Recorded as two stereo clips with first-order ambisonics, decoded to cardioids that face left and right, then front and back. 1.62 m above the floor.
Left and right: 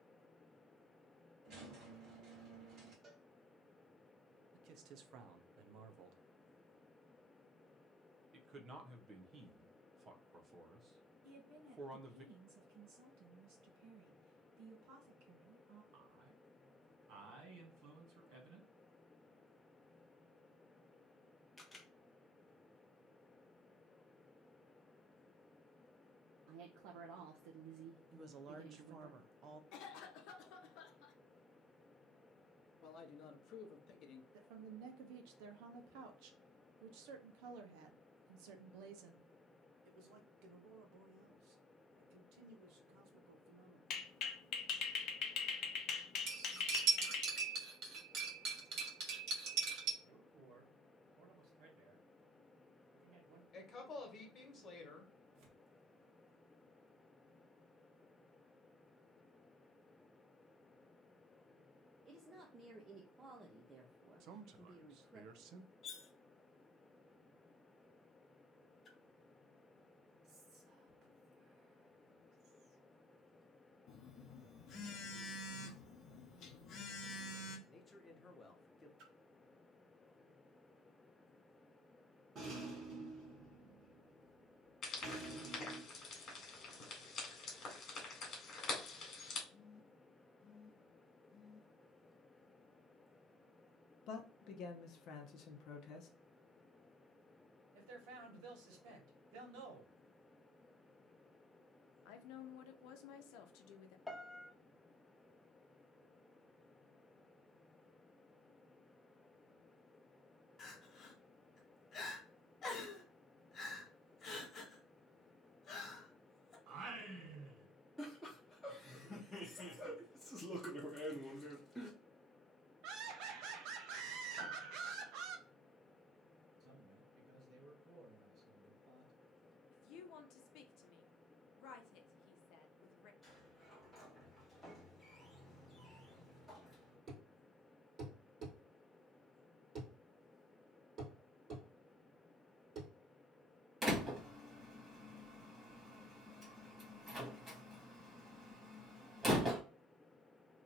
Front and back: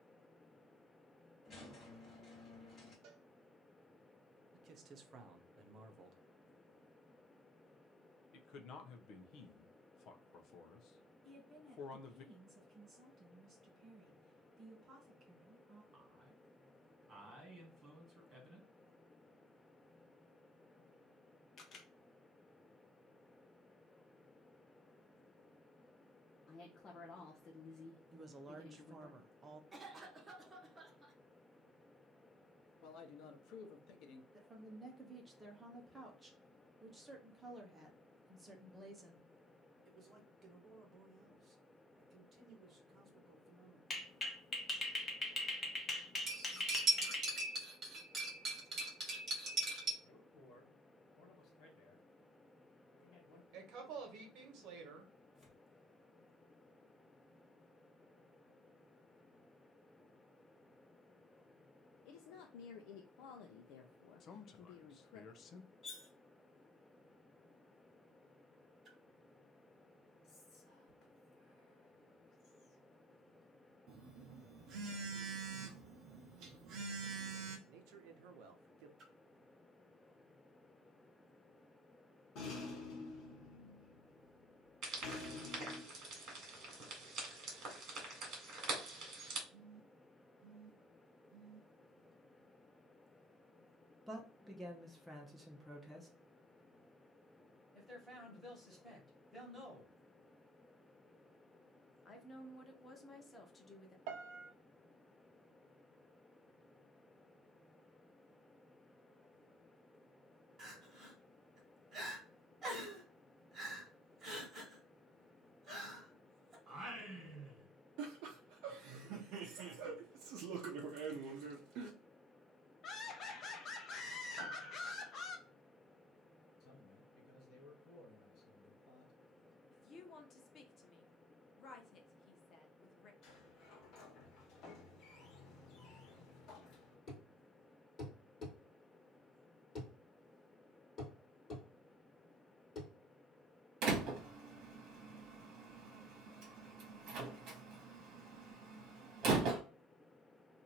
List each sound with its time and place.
1.4 s a squeak: 65° right, 1.4 m
3.0 s a cowbell: 155° right, 0.8 m
4.5 s a man speaking: 125° right, 0.6 m
8.3 s a man speaking: 30° right, 0.7 m
11.2 s a woman speaking: 115° right, 1.8 m
15.9 s a man speaking: 110° right, 1.8 m
21.6 s a camera shutter: 15° left, 0.7 m
26.5 s a woman speaking: 70° right, 0.7 m
28.1 s a woman speaking: 120° right, 0.5 m
29.7 s a cough: 105° left, 0.8 m
32.8 s a man speaking: 40° left, 0.8 m
34.3 s a woman speaking: 100° right, 0.9 m
39.9 s a man speaking: 115° right, 1.3 m
43.9 s a clap: 70° left, 0.8 m
46.3 s cutlery clinking: 120° right, 1.5 m
50.0 s a man speaking: 45° right, 1.8 m
53.5 s a woman speaking: 150° left, 1.2 m
55.4 s tearing paper: 75° right, 1.3 m
62.0 s a woman speaking: 15° right, 0.6 m
64.2 s a man speaking: 55° right, 0.5 m
65.8 s cutlery clinking: 50° left, 0.9 m
68.8 s a splash: 140° left, 0.8 m
70.2 s whispering: 35° right, 1.7 m
73.9 s a phone buzzing: 140° left, 0.8 m
77.7 s a man speaking: 165° left, 0.8 m
79.0 s a splash: 120° right, 0.9 m
82.3 s a rattle: 35° right, 1.9 m
84.8 s frying: 140° left, 1.6 m
89.5 s a phone buzzing: 155° left, 0.7 m
94.1 s a man speaking: 90° left, 0.7 m
97.7 s a man speaking: 95° right, 1.5 m
102.0 s a woman speaking: 75° left, 0.7 m
104.1 s a piano: 175° left, 0.7 m
110.6 s crying: 125° left, 1.7 m
116.7 s singing: 115° right, 2 m
118.0 s laughter: straight behind, 0.7 m
122.8 s laughter: 60° right, 0.9 m
124.4 s a piano: 45° right, 1.6 m
126.6 s a man speaking: 45° right, 1.8 m
129.7 s a woman speaking: 60° left, 0.8 m
133.2 s a sliding door: straight ahead, 1.3 m
137.1 s a thud: 55° right, 2 m
143.8 s a door slam: 165° right, 1.3 m